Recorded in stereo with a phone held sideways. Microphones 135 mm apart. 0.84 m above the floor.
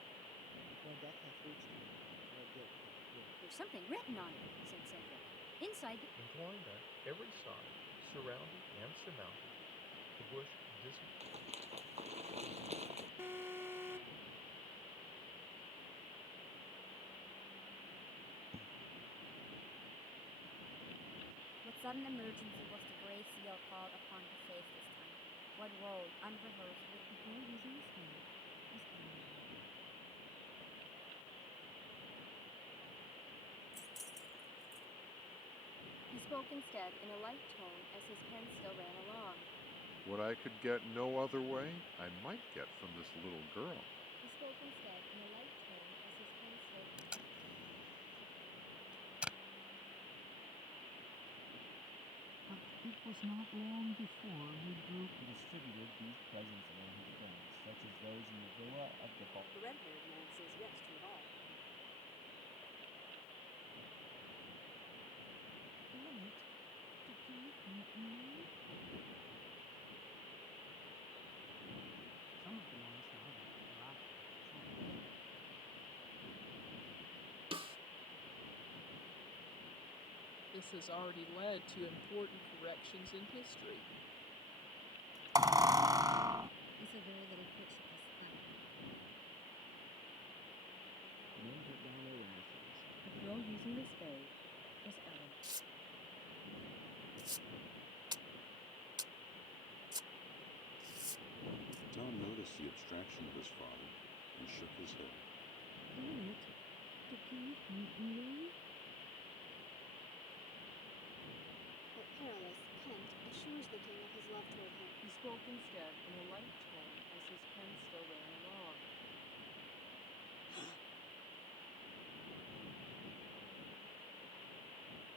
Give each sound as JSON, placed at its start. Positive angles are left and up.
{"t": 0.8, "sound": "a man speaking", "side_deg": -65}
{"t": 3.4, "sound": "a woman speaking", "side_deg": 0}
{"t": 6.2, "sound": "a man speaking", "side_deg": -10}
{"t": 11.2, "sound": "a rattle", "side_deg": -55}
{"t": 13.2, "sound": "an alarm", "side_deg": -15}
{"t": 18.5, "sound": "an explosion", "side_deg": -55}
{"t": 21.6, "sound": "a woman speaking", "side_deg": -10}
{"t": 27.1, "sound": "a woman speaking", "side_deg": -60}
{"t": 33.7, "sound": "keys jangling", "side_deg": 0}
{"t": 36.1, "sound": "a woman speaking", "side_deg": 10}
{"t": 40.0, "sound": "a man speaking", "side_deg": -5}
{"t": 44.2, "sound": "a woman speaking", "side_deg": -70}
{"t": 47.0, "sound": "tape being pulled", "side_deg": -10}
{"t": 52.5, "sound": "a woman speaking", "side_deg": -35}
{"t": 55.2, "sound": "a man speaking", "side_deg": -60}
{"t": 59.5, "sound": "a woman speaking", "side_deg": 20}
{"t": 65.9, "sound": "a woman speaking", "side_deg": -55}
{"t": 72.4, "sound": "a man speaking", "side_deg": -5}
{"t": 77.5, "sound": "a snare drum", "side_deg": -40}
{"t": 80.5, "sound": "a woman speaking", "side_deg": 40}
{"t": 83.1, "sound": "a squeak", "side_deg": -30}
{"t": 86.8, "sound": "a woman speaking", "side_deg": -75}
{"t": 91.4, "sound": "a man speaking", "side_deg": -85}
{"t": 93.0, "sound": "a woman speaking", "side_deg": 10}
{"t": 95.4, "sound": "tearing paper", "side_deg": -35}
{"t": 101.9, "sound": "a man speaking", "side_deg": 65}
{"t": 105.9, "sound": "a woman speaking", "side_deg": -70}
{"t": 112.0, "sound": "a woman speaking", "side_deg": 55}
{"t": 115.0, "sound": "a woman speaking", "side_deg": 5}
{"t": 120.5, "sound": "a gasp", "side_deg": 35}